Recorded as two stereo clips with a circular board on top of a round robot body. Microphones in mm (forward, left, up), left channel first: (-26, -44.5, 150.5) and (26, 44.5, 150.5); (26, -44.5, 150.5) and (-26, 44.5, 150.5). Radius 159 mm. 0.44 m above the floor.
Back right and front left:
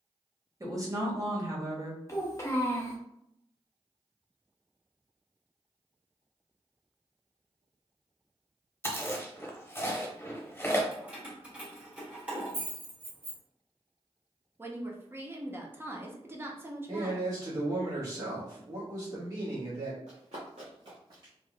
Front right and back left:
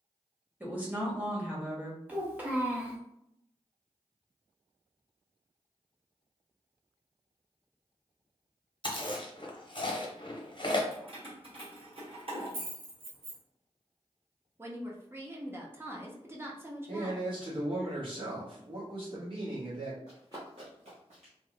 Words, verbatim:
It was not long, however. Papa. When you were free and without ties, it did not so much matter. And as to the woman herself, what was the meaning of that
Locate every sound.
0.6 s a woman speaking: 60° left, 1.2 m
2.1 s a child speaking: 170° right, 1.1 m
8.8 s chewing: 60° right, 0.9 m
10.9 s keys jangling: 140° left, 1.2 m
14.6 s a woman speaking: 95° left, 0.7 m
16.9 s a man speaking: 115° left, 1.4 m
20.1 s running footsteps: 45° left, 0.5 m; by 21.3 s 115° left, 0.8 m